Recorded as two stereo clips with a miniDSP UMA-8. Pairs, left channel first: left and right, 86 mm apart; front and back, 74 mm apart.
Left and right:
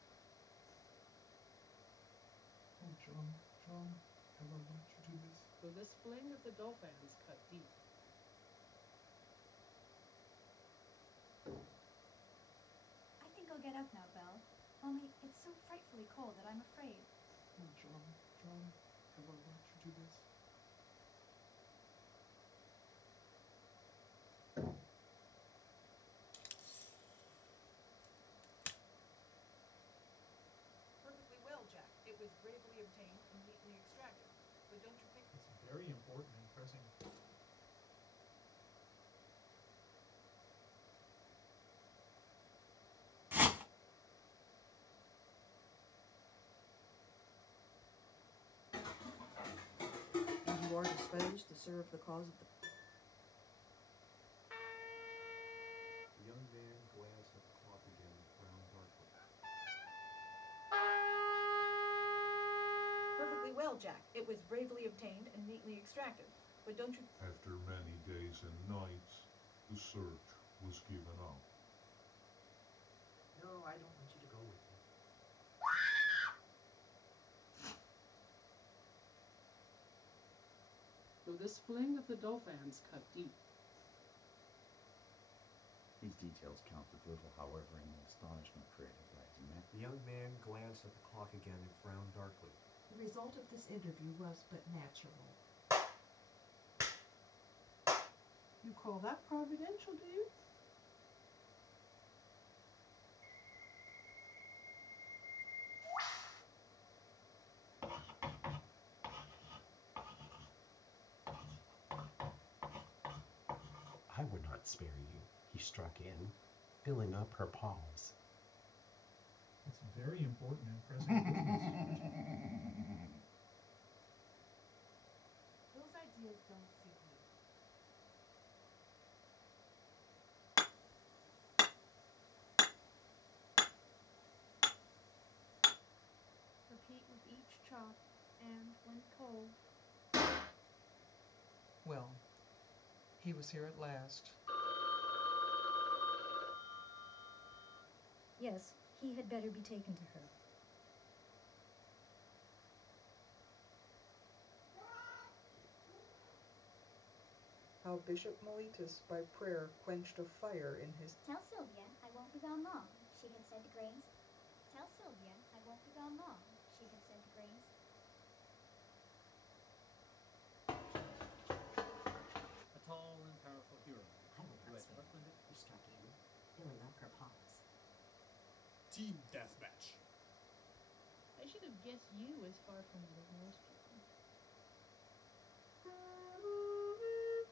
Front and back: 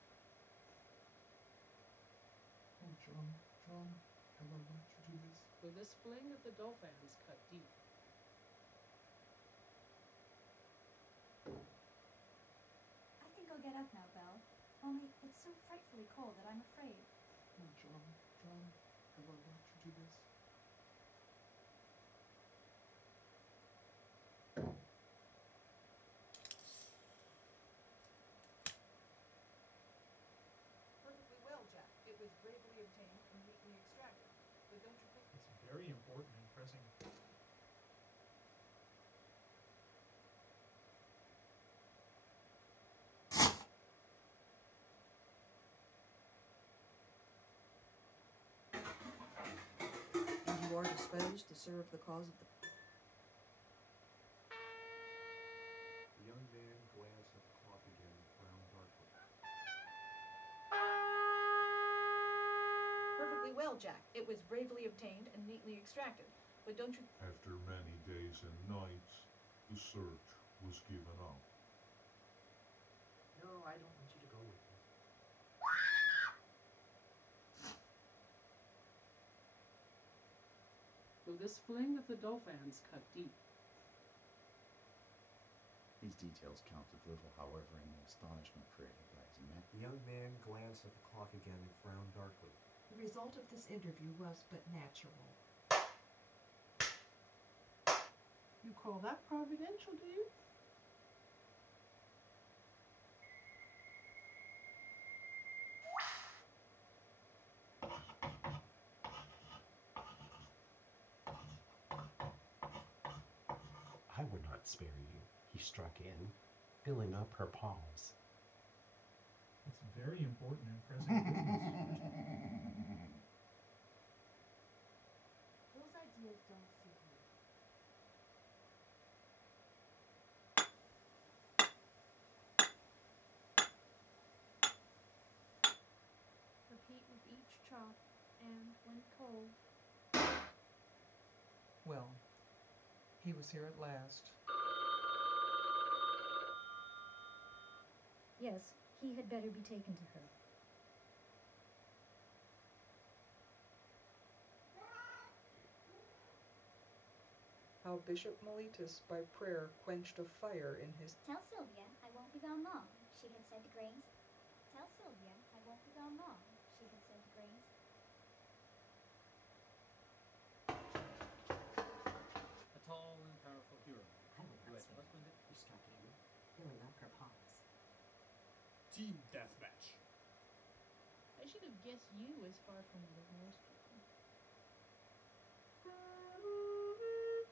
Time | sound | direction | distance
2.8 | a man speaking | 40° left | 2 m
5.6 | a woman speaking | 115° right | 0.9 m
11.4 | knocking | 80° right | 2 m
13.2 | a woman speaking | 30° left | 1.8 m
17.6 | a man speaking | 25° right | 1.5 m
24.6 | knocking | 110° right | 1.4 m
26.3 | tape being pulled | 45° left | 0.6 m
31.0 | a woman speaking | 5° right | 1.7 m
35.3 | a man speaking | 85° left | 2.5 m
37.0 | an explosion | 95° left | 1.7 m
43.3 | a whoosh | 25° right | 0.8 m
48.7 | footsteps | 110° left | 2 m
50.5 | a woman speaking | 90° left | 0.9 m
52.6 | a piano | 50° right | 2.5 m
54.5 | a trumpet | 85° right | 0.9 m
56.2 | a man speaking | 65° right | 2.5 m
59.1 | a trumpet | 55° left | 1.4 m
60.7 | a trumpet | 50° right | 2.5 m
63.2 | a woman speaking | 65° right | 1.5 m
67.2 | a man speaking | 45° right | 2.5 m
73.3 | a man speaking | 70° left | 2.5 m
75.6 | a scream | straight ahead | 1.2 m
77.5 | a whoosh | 40° left | 0.6 m
81.3 | a woman speaking | 50° right | 1.8 m
86.0 | a man speaking | 90° left | 0.9 m
89.7 | a man speaking | 20° left | 1.6 m
92.9 | a woman speaking | 90° right | 2.5 m
95.7 | a clap | 85° right | 1.4 m
98.6 | a woman speaking | 115° left | 1.7 m
103.2 | a bird | 120° left | 1.7 m
107.8 | writing | 35° right | 2.5 m
114.1 | a woman speaking | 135° left | 1.1 m
119.7 | a man speaking | 50° right | 3 m
121.0 | laughter | 25° right | 1.2 m
125.7 | a woman speaking | 10° right | 1.8 m
130.6 | hammering | 55° left | 1.4 m
136.7 | a woman speaking | 80° left | 1.1 m
140.1 | a gunshot | 45° right | 2 m
141.8 | a woman speaking | 165° left | 1.0 m
144.5 | a phone ringing | 85° left | 1.8 m
148.4 | a woman speaking | 175° right | 0.9 m
154.7 | a cat meowing | 115° left | 2 m
157.8 | a woman speaking | 95° right | 1.1 m
161.2 | a woman speaking | 75° left | 1.2 m
164.7 | a woman speaking | straight ahead | 1.3 m
170.7 | running footsteps | 95° left | 1.1 m
172.7 | a man speaking | 50° right | 0.9 m
174.3 | a woman speaking | 50° left | 1.9 m
178.9 | a man speaking | 170° right | 0.9 m
181.4 | a woman speaking | 135° right | 0.9 m
185.8 | a flute | 50° right | 1.3 m